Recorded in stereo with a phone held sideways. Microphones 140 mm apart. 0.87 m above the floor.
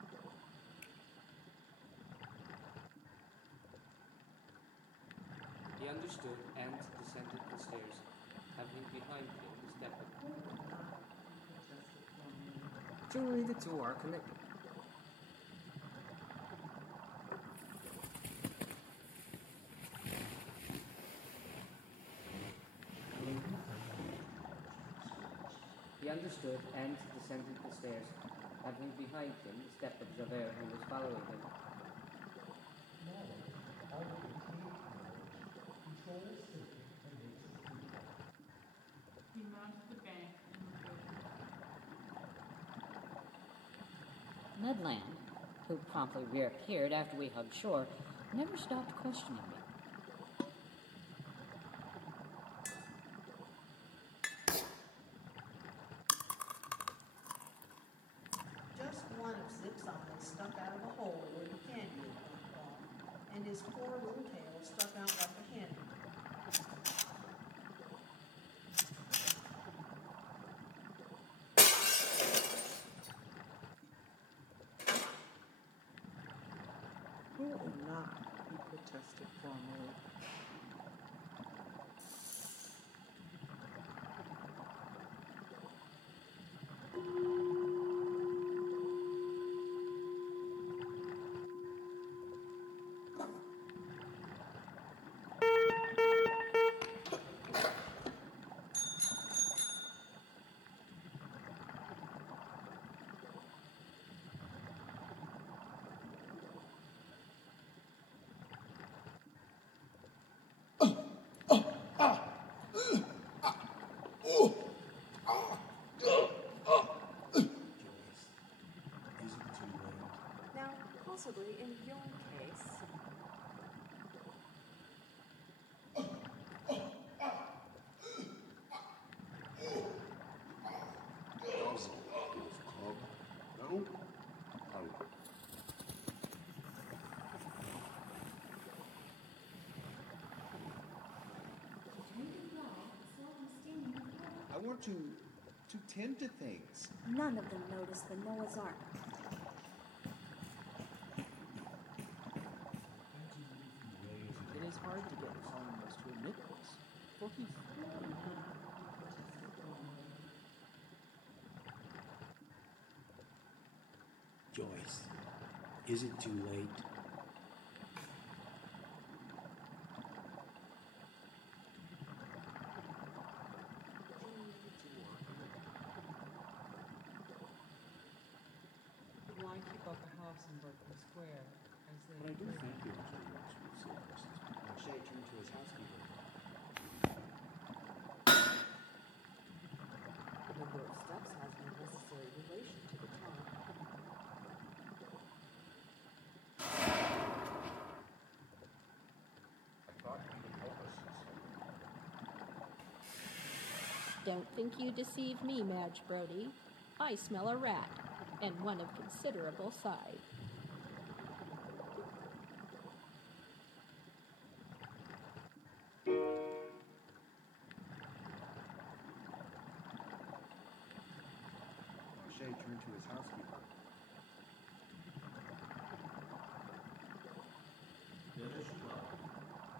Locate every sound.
0.8 s a finger snap: 15° right (ahead or behind), 1.4 m
5.8 s a man speaking: 45° right (ahead or behind), 2.5 m
10.2 s a woman speaking: 20° right (ahead or behind), 9.5 m
13.1 s a man speaking: 20° right (ahead or behind), 1.4 m
17.3 s footsteps: 60° left (ahead or behind), 3 m; by 24.2 s 55° left (ahead or behind), 4.5 m
23.2 s a man speaking: 30° right (ahead or behind), 4.5 m
26.0 s a man speaking: 25° left (ahead or behind), 1.6 m
33.0 s a man speaking: 35° right (ahead or behind), 4 m
39.3 s a woman speaking: 10° right (ahead or behind), 7 m
44.6 s a man speaking: 35° right (ahead or behind), 1.1 m
50.4 s dishes clattering: 30° left (ahead or behind), 1.0 m
52.6 s tapping: 5° right (ahead or behind), 2 m
54.5 s writing: 65° right (ahead or behind), 1.7 m
56.1 s chewing: 10° left (ahead or behind), 0.6 m
58.8 s a woman speaking: centre (ahead or behind), 5 m
64.8 s a camera shutter: 55° left (ahead or behind), 0.5 m
71.6 s breaking glass: 85° left, 2.5 m
77.4 s a woman speaking: 25° right (ahead or behind), 1.4 m
80.2 s a gunshot: 70° right (ahead or behind), 6 m
82.0 s a rattle: 25° right (ahead or behind), 6 m
86.9 s a bell: 5° right (ahead or behind), 4.5 m
93.1 s writing: 40° left (ahead or behind), 1.5 m
95.4 s an alarm: 5° left (ahead or behind), 1.2 m
96.8 s a sneeze: 40° left (ahead or behind), 2 m
98.7 s a bicycle bell: 60° right (ahead or behind), 3.5 m
104.3 s a splash: 25° left (ahead or behind), 4.5 m
110.8 s a shout: 35° left (ahead or behind), 1.0 m
117.8 s a man speaking: 75° left (ahead or behind), 5 m
120.5 s a woman speaking: 20° right (ahead or behind), 2 m
126.0 s a shout: 60° right (ahead or behind), 7 m
131.6 s a man speaking: 35° left (ahead or behind), 2 m
135.0 s footsteps: 20° right (ahead or behind), 0.9 m; by 142.9 s 60° right (ahead or behind), 6.5 m
141.9 s a woman speaking: 65° right (ahead or behind), 9 m
144.5 s a man speaking: 55° right (ahead or behind), 1.3 m
147.1 s a woman speaking: 15° left (ahead or behind), 1.6 m
148.9 s running footsteps: 20° right (ahead or behind), 2.5 m; by 152.8 s 55° right (ahead or behind), 3.5 m
153.1 s a man speaking: 45° left (ahead or behind), 6.5 m
154.5 s a woman speaking: 30° right (ahead or behind), 1.1 m
157.8 s a woman speaking: 40° left (ahead or behind), 9.5 m
164.5 s a man speaking: 65° left (ahead or behind), 1.6 m
168.0 s a drawer: 10° right (ahead or behind), 5 m
174.2 s a man speaking: 65° right (ahead or behind), 3 m
179.3 s a woman speaking: 5° right (ahead or behind), 3.5 m
182.2 s a man speaking: 60° left (ahead or behind), 1.5 m
184.6 s a man speaking: 55° left (ahead or behind), 3 m
186.8 s a crack: 10° right (ahead or behind), 0.7 m
188.3 s hammering: 35° left (ahead or behind), 1.2 m
190.5 s a woman speaking: 15° right (ahead or behind), 2.5 m
196.6 s a whoosh: 10° right (ahead or behind), 1.5 m
199.9 s a man speaking: 25° right (ahead or behind), 3.5 m
202.8 s a squeak: 85° right, 3 m
204.2 s a woman speaking: 35° right (ahead or behind), 0.5 m
210.3 s a splash: 70° left (ahead or behind), 1.4 m
216.1 s a piano: 65° left (ahead or behind), 4 m
222.2 s a man speaking: 15° left (ahead or behind), 1.7 m
228.4 s a man speaking: centre (ahead or behind), 8 m